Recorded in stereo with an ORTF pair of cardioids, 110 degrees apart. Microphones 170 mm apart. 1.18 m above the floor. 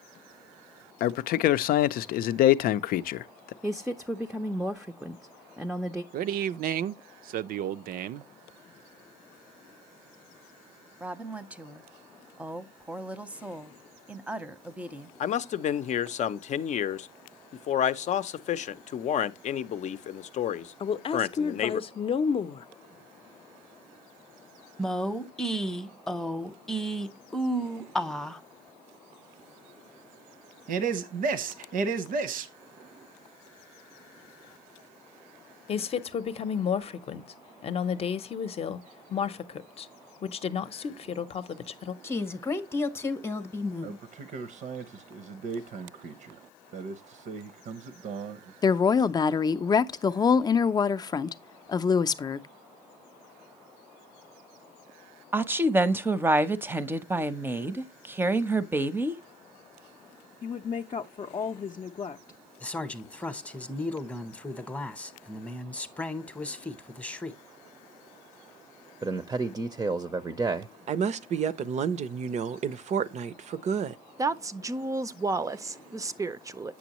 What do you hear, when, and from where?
1.0 s a man speaking: 65° left, 0.5 m
3.6 s a woman speaking: straight ahead, 0.5 m
6.1 s a man speaking: 60° right, 0.5 m
11.0 s a woman speaking: 10° right, 0.8 m
15.2 s a man speaking: 45° left, 0.6 m
20.8 s a woman speaking: 35° left, 0.6 m
24.8 s a woman speaking: 5° left, 0.8 m
30.7 s a man speaking: 60° right, 0.9 m
35.7 s a woman speaking: 40° left, 0.8 m
42.0 s a woman speaking: 15° left, 1.0 m
43.8 s a man speaking: 60° right, 0.8 m
48.6 s a woman speaking: 25° left, 0.5 m
55.3 s a woman speaking: 15° right, 0.7 m
60.4 s a woman speaking: 35° left, 0.5 m
62.6 s a man speaking: 10° left, 0.9 m
69.0 s a man speaking: 20° right, 0.6 m
70.9 s a woman speaking: 45° right, 0.6 m
74.2 s a woman speaking: 20° right, 0.5 m